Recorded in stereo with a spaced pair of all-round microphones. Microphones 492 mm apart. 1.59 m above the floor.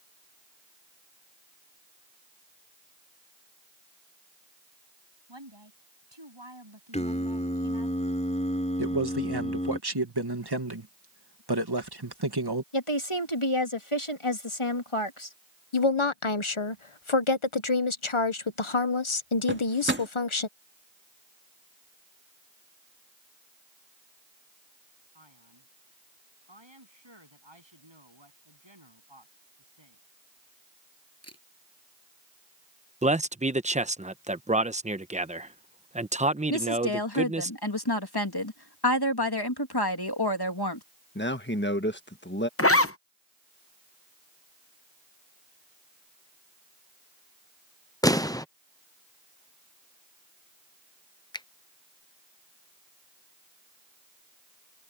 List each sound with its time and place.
5.3 s a woman speaking: 60° right (ahead or behind)
6.9 s singing: 15° left (ahead or behind)
8.8 s a man speaking: 50° right (ahead or behind)
12.7 s a woman speaking: 80° left
15.7 s a woman speaking: 75° left (ahead or behind)
19.5 s a drawer: 25° right (ahead or behind)
25.1 s a man speaking: 60° right (ahead or behind)
31.2 s a camera shutter: 30° left (ahead or behind)
33.0 s a man speaking: 15° right (ahead or behind)
36.5 s a woman speaking: 50° left (ahead or behind)
41.1 s a man speaking: 20° left (ahead or behind)
42.6 s a zipper: 25° left (ahead or behind)
48.0 s an explosion: 5° left (ahead or behind)
51.3 s a finger snap: 10° left (ahead or behind)